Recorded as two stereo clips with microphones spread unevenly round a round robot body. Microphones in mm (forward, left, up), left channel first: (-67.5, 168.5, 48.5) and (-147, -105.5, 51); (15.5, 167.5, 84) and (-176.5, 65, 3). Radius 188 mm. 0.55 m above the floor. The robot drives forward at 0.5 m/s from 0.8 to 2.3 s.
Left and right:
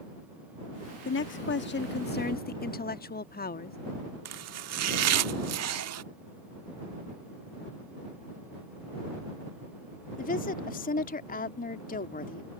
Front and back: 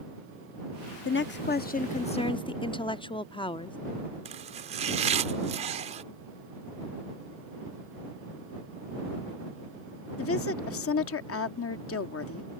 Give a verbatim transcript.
The next question concerns the intellectual powers. The visit of Senator Abner Dilworthy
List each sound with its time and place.
1.1 s a woman speaking: 60° left; by 3.8 s 110° left
4.2 s chopping: 115° right
10.2 s a woman speaking: 25° left